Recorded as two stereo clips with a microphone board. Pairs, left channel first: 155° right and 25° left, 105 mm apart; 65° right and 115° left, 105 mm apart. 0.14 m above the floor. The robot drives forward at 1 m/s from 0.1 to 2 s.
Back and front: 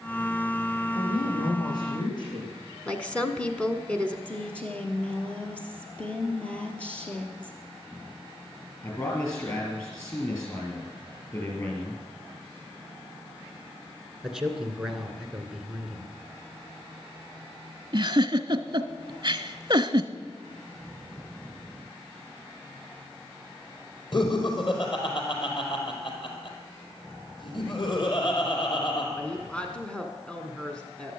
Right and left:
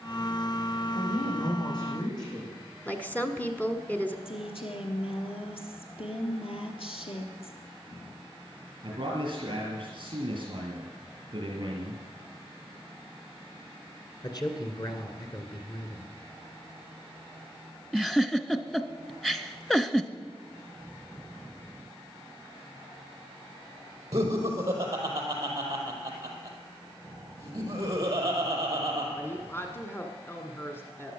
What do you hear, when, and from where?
0.9 s a woman speaking: 105° right, 6.5 m; by 2.5 s 115° right, 7 m
2.9 s a woman speaking: 100° right, 1.4 m
4.2 s a woman speaking: 80° right, 3 m
8.8 s a man speaking: 150° left, 3.5 m
14.2 s a man speaking: 60° right, 2 m
17.9 s a giggle: 15° left, 0.7 m
24.1 s laughter: 165° left, 4.5 m
29.2 s a woman speaking: 90° right, 1.5 m